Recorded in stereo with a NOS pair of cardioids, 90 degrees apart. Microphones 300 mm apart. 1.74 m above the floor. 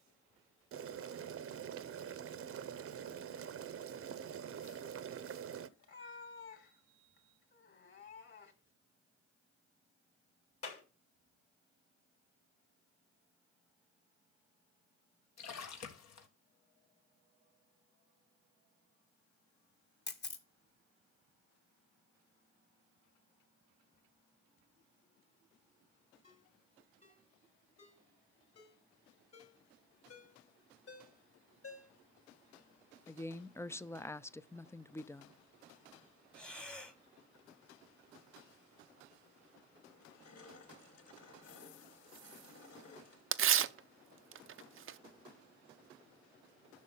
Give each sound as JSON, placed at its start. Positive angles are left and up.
{"t": 0.7, "sound": "boiling", "azimuth_deg": -50, "distance_m": 0.9}
{"t": 5.8, "sound": "a cat meowing", "azimuth_deg": 45, "distance_m": 3.5}
{"t": 10.6, "sound": "a clap", "azimuth_deg": 50, "distance_m": 3.5}
{"t": 15.4, "sound": "a splash", "azimuth_deg": 60, "distance_m": 1.7}
{"t": 20.1, "sound": "a camera shutter", "azimuth_deg": 35, "distance_m": 1.6}
{"t": 26.2, "sound": "a ringtone", "azimuth_deg": 55, "distance_m": 4.0}
{"t": 33.1, "sound": "a woman speaking", "azimuth_deg": 10, "distance_m": 0.6}
{"t": 36.4, "sound": "breathing", "azimuth_deg": 5, "distance_m": 1.2}
{"t": 39.9, "sound": "crushing", "azimuth_deg": 55, "distance_m": 4.0}
{"t": 43.3, "sound": "tearing paper", "azimuth_deg": -45, "distance_m": 0.6}